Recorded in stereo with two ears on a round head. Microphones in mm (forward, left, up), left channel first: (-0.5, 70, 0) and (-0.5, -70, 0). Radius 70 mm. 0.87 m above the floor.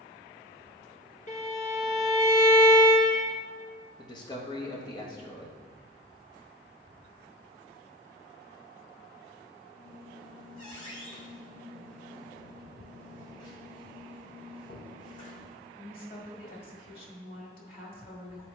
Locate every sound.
1.3 s a violin: 45° left (ahead or behind), 1.7 m
4.0 s a man speaking: 30° left (ahead or behind), 1.2 m
9.8 s a squeak: 30° left (ahead or behind), 3.5 m
15.8 s a woman speaking: 60° left (ahead or behind), 1.8 m